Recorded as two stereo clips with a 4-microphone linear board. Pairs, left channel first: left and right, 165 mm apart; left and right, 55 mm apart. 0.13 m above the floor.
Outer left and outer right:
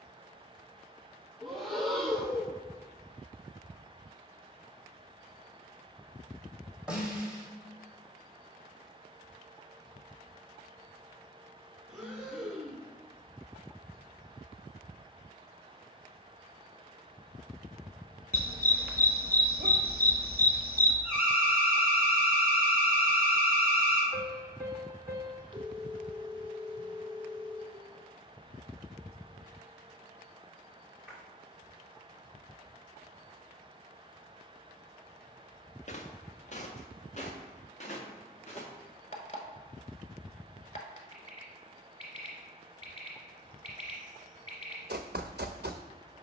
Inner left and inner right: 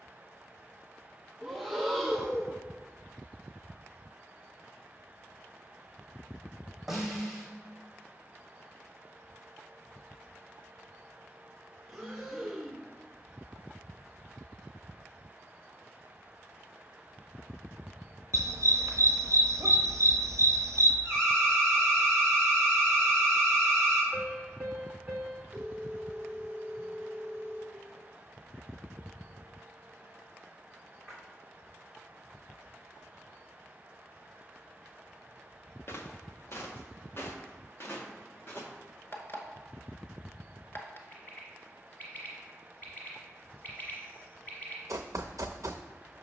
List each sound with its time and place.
1.4 s breathing: centre (ahead or behind), 1.3 m
6.9 s a snare drum: 5° right (ahead or behind), 2 m
11.9 s breathing: 5° right (ahead or behind), 1.0 m
18.3 s a dog barking: 70° right (ahead or behind), 0.7 m
21.0 s an alarm: 10° left (ahead or behind), 2 m
24.1 s a piano: 20° right (ahead or behind), 1.9 m
25.5 s a phone ringing: 35° right (ahead or behind), 1.2 m
31.1 s a splash: centre (ahead or behind), 2.0 m
35.9 s footsteps: 50° left (ahead or behind), 1.0 m; by 38.7 s 45° left (ahead or behind), 2.5 m
39.1 s an alarm clock: 45° left (ahead or behind), 0.9 m
41.1 s a bird: 35° left (ahead or behind), 1.6 m
44.9 s running footsteps: 70° right (ahead or behind), 0.7 m